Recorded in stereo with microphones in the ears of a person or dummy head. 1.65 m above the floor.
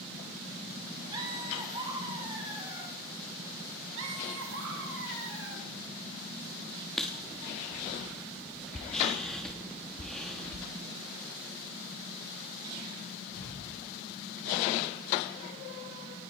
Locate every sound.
1.1 s laughter: 25° right (ahead or behind), 5.5 m
4.0 s laughter: 75° right (ahead or behind), 3.5 m
7.0 s writing: centre (ahead or behind), 1.1 m
13.3 s a thud: 70° left (ahead or behind), 6.5 m